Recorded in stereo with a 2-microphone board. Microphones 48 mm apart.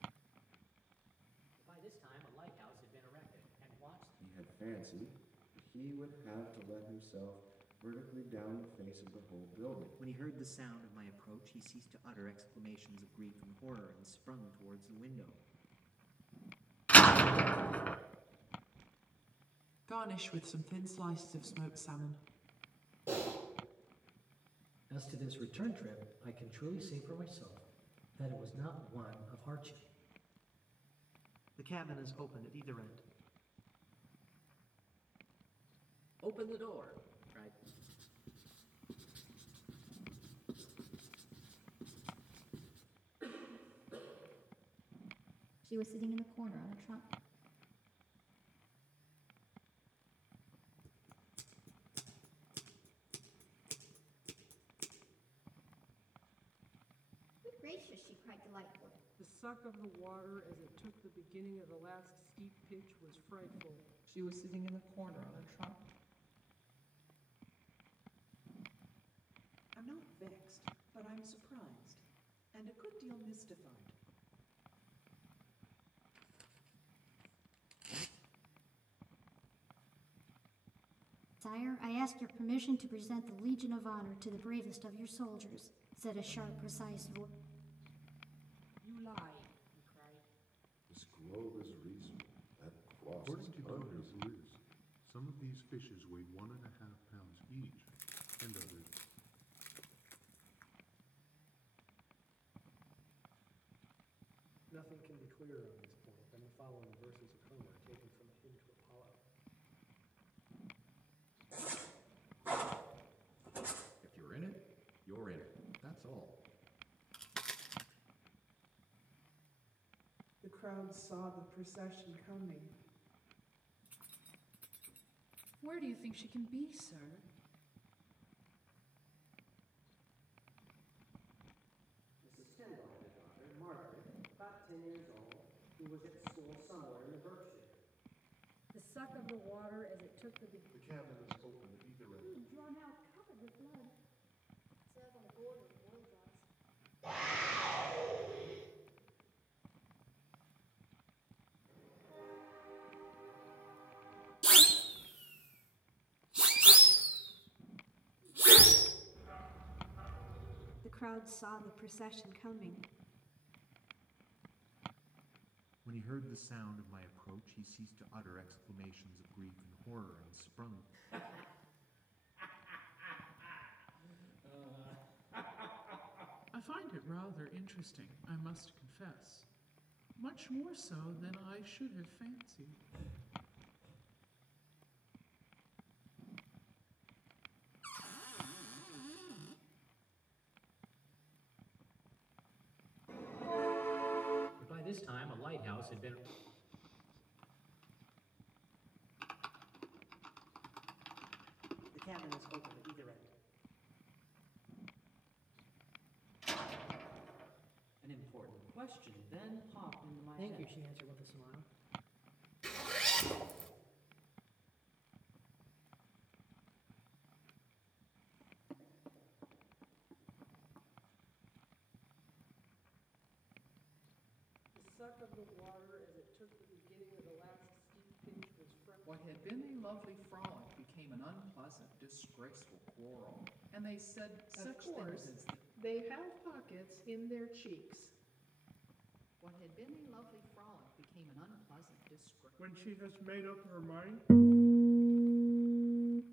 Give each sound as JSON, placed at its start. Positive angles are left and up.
{"t": 1.6, "sound": "a man speaking", "side_deg": -40, "distance_m": 7.0}
{"t": 4.2, "sound": "a man speaking", "side_deg": -40, "distance_m": 5.0}
{"t": 10.0, "sound": "a man speaking", "side_deg": -10, "distance_m": 2.5}
{"t": 16.9, "sound": "a door slam", "side_deg": 30, "distance_m": 0.9}
{"t": 19.9, "sound": "a woman speaking", "side_deg": 5, "distance_m": 1.4}
{"t": 23.1, "sound": "typing on a keyboard", "side_deg": -60, "distance_m": 6.0}
{"t": 24.9, "sound": "a man speaking", "side_deg": -25, "distance_m": 2.5}
{"t": 31.6, "sound": "a man speaking", "side_deg": 30, "distance_m": 1.2}
{"t": 36.2, "sound": "a man speaking", "side_deg": -35, "distance_m": 2.5}
{"t": 37.6, "sound": "writing", "side_deg": -30, "distance_m": 1.5}
{"t": 43.2, "sound": "a cough", "side_deg": -40, "distance_m": 2.5}
{"t": 45.6, "sound": "a woman speaking", "side_deg": -35, "distance_m": 2.5}
{"t": 50.9, "sound": "scissors", "side_deg": -50, "distance_m": 1.8}
{"t": 57.4, "sound": "a woman speaking", "side_deg": -70, "distance_m": 4.0}
{"t": 59.2, "sound": "a woman speaking", "side_deg": -15, "distance_m": 1.1}
{"t": 64.1, "sound": "a woman speaking", "side_deg": -65, "distance_m": 4.5}
{"t": 69.8, "sound": "a woman speaking", "side_deg": -20, "distance_m": 4.0}
{"t": 76.2, "sound": "tearing paper", "side_deg": -20, "distance_m": 0.8}
{"t": 81.4, "sound": "a woman speaking", "side_deg": -5, "distance_m": 1.1}
{"t": 86.3, "sound": "a piano", "side_deg": -35, "distance_m": 6.5}
{"t": 88.8, "sound": "a woman speaking", "side_deg": -75, "distance_m": 4.0}
{"t": 90.9, "sound": "a man speaking", "side_deg": -45, "distance_m": 4.5}
{"t": 93.1, "sound": "a man speaking", "side_deg": 45, "distance_m": 1.7}
{"t": 97.9, "sound": "a crack", "side_deg": 50, "distance_m": 0.8}
{"t": 104.7, "sound": "a man speaking", "side_deg": -25, "distance_m": 3.0}
{"t": 111.5, "sound": "a zipper", "side_deg": -40, "distance_m": 5.5}
{"t": 114.0, "sound": "a man speaking", "side_deg": -5, "distance_m": 1.8}
{"t": 116.8, "sound": "a crack", "side_deg": 10, "distance_m": 1.1}
{"t": 120.4, "sound": "a woman speaking", "side_deg": -75, "distance_m": 6.5}
{"t": 123.8, "sound": "keys jangling", "side_deg": -35, "distance_m": 1.3}
{"t": 125.6, "sound": "a woman speaking", "side_deg": -5, "distance_m": 2.5}
{"t": 132.2, "sound": "a man speaking", "side_deg": -65, "distance_m": 7.5}
{"t": 138.7, "sound": "a woman speaking", "side_deg": -55, "distance_m": 3.0}
{"t": 140.7, "sound": "a man speaking", "side_deg": -10, "distance_m": 4.0}
{"t": 142.2, "sound": "a woman speaking", "side_deg": -55, "distance_m": 3.0}
{"t": 144.9, "sound": "a woman speaking", "side_deg": -70, "distance_m": 6.5}
{"t": 147.0, "sound": "a scream", "side_deg": -25, "distance_m": 7.5}
{"t": 151.7, "sound": "a bell", "side_deg": -80, "distance_m": 8.5}
{"t": 154.4, "sound": "a siren", "side_deg": 15, "distance_m": 2.0}
{"t": 159.2, "sound": "a dog barking", "side_deg": -45, "distance_m": 6.5}
{"t": 160.8, "sound": "a woman speaking", "side_deg": 15, "distance_m": 1.2}
{"t": 165.8, "sound": "a man speaking", "side_deg": -35, "distance_m": 1.3}
{"t": 170.9, "sound": "laughter", "side_deg": -75, "distance_m": 4.5}
{"t": 176.5, "sound": "a woman speaking", "side_deg": -10, "distance_m": 1.5}
{"t": 182.9, "sound": "breathing", "side_deg": -50, "distance_m": 2.5}
{"t": 187.8, "sound": "a cupboard door", "side_deg": 40, "distance_m": 0.7}
{"t": 193.1, "sound": "a bell", "side_deg": 50, "distance_m": 1.8}
{"t": 194.6, "sound": "a man speaking", "side_deg": 20, "distance_m": 2.0}
{"t": 196.2, "sound": "typing on a keyboard", "side_deg": 20, "distance_m": 0.8}
{"t": 201.9, "sound": "a man speaking", "side_deg": -65, "distance_m": 5.0}
{"t": 206.4, "sound": "a door slam", "side_deg": 0, "distance_m": 2.5}
{"t": 208.0, "sound": "a man speaking", "side_deg": -45, "distance_m": 4.0}
{"t": 210.4, "sound": "a man speaking", "side_deg": -40, "distance_m": 3.0}
{"t": 212.6, "sound": "a zipper", "side_deg": 5, "distance_m": 2.5}
{"t": 218.4, "sound": "knocking", "side_deg": -10, "distance_m": 1.7}
{"t": 224.8, "sound": "a woman speaking", "side_deg": -35, "distance_m": 5.5}
{"t": 229.1, "sound": "a woman speaking", "side_deg": -55, "distance_m": 3.5}
{"t": 234.6, "sound": "a woman speaking", "side_deg": -35, "distance_m": 3.0}
{"t": 239.4, "sound": "a woman speaking", "side_deg": -15, "distance_m": 2.5}
{"t": 242.6, "sound": "a woman speaking", "side_deg": -50, "distance_m": 1.8}
{"t": 244.3, "sound": "a guitar", "side_deg": 40, "distance_m": 0.6}